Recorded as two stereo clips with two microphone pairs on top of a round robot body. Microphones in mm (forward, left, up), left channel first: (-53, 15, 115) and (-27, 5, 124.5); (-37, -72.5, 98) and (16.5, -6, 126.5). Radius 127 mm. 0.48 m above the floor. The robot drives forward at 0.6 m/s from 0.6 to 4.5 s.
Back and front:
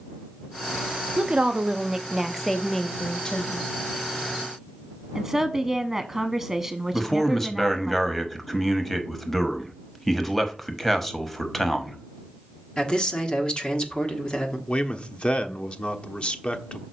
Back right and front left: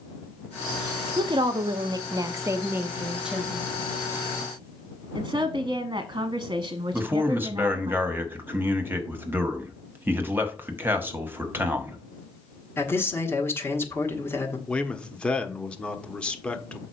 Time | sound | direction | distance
1.2 | a woman speaking | 35° left | 1.1 m
5.2 | a woman speaking | 85° left | 0.8 m
6.9 | a man speaking | 130° left | 1.4 m
12.8 | a man speaking | 170° right | 1.6 m
14.7 | a man speaking | 170° left | 1.3 m